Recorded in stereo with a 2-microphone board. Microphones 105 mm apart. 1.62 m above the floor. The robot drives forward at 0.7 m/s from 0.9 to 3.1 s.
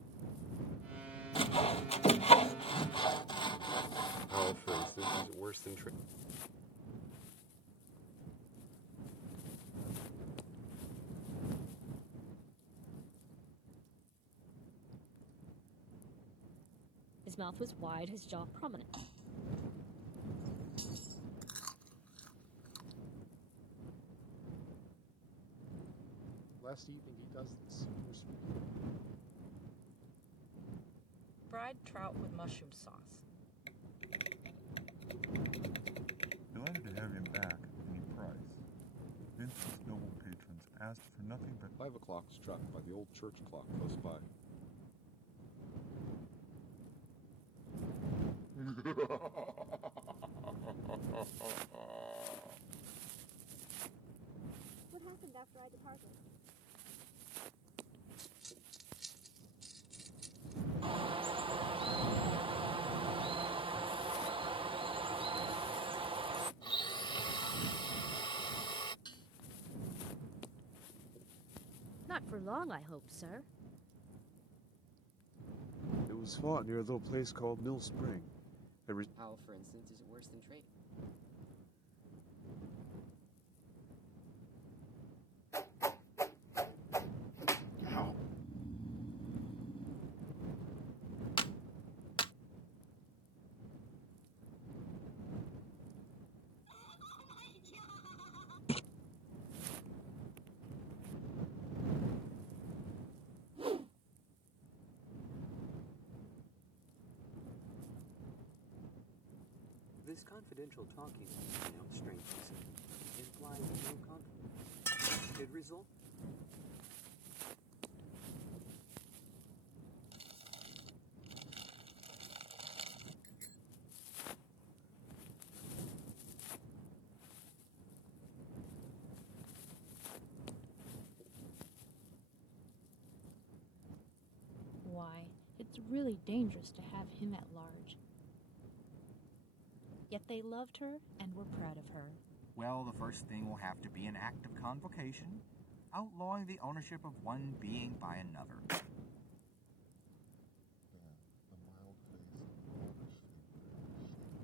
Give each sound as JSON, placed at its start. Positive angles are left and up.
{"t": 1.4, "sound": "sawing", "side_deg": 60}
{"t": 4.3, "sound": "a man speaking", "side_deg": 20}
{"t": 17.3, "sound": "a woman speaking", "side_deg": -75}
{"t": 18.9, "sound": "keys jangling", "side_deg": -65}
{"t": 21.4, "sound": "chewing", "side_deg": 10}
{"t": 26.6, "sound": "a man speaking", "side_deg": 40}
{"t": 31.5, "sound": "a woman speaking", "side_deg": 5}
{"t": 33.7, "sound": "typing on a keyboard", "side_deg": 75}
{"t": 36.5, "sound": "a man speaking", "side_deg": -30}
{"t": 41.8, "sound": "a man speaking", "side_deg": 70}
{"t": 48.5, "sound": "laughter", "side_deg": 10}
{"t": 54.9, "sound": "a woman speaking", "side_deg": -60}
{"t": 58.2, "sound": "a dropped coin", "side_deg": 0}
{"t": 60.8, "sound": "a bird", "side_deg": -60}
{"t": 66.6, "sound": "a blender", "side_deg": 50}
{"t": 69.0, "sound": "dishes clattering", "side_deg": 50}
{"t": 72.1, "sound": "a woman speaking", "side_deg": -5}
{"t": 76.1, "sound": "a man speaking", "side_deg": 40}
{"t": 79.2, "sound": "a man speaking", "side_deg": -50}
{"t": 85.5, "sound": "a whoosh", "side_deg": 25}
{"t": 88.2, "sound": "snoring", "side_deg": 60}
{"t": 91.4, "sound": "a clap", "side_deg": 55}
{"t": 96.7, "sound": "laughter", "side_deg": 80}
{"t": 98.7, "sound": "a splash", "side_deg": 75}
{"t": 103.5, "sound": "a whoosh", "side_deg": -65}
{"t": 110.0, "sound": "a man speaking", "side_deg": 25}
{"t": 114.9, "sound": "dishes clattering", "side_deg": 25}
{"t": 120.1, "sound": "crumpling", "side_deg": -70}
{"t": 123.2, "sound": "a bicycle bell", "side_deg": 35}
{"t": 134.8, "sound": "a woman speaking", "side_deg": 65}
{"t": 140.1, "sound": "a woman speaking", "side_deg": 70}
{"t": 142.6, "sound": "a man speaking", "side_deg": 20}
{"t": 148.7, "sound": "a clap", "side_deg": -25}
{"t": 150.9, "sound": "a man speaking", "side_deg": 50}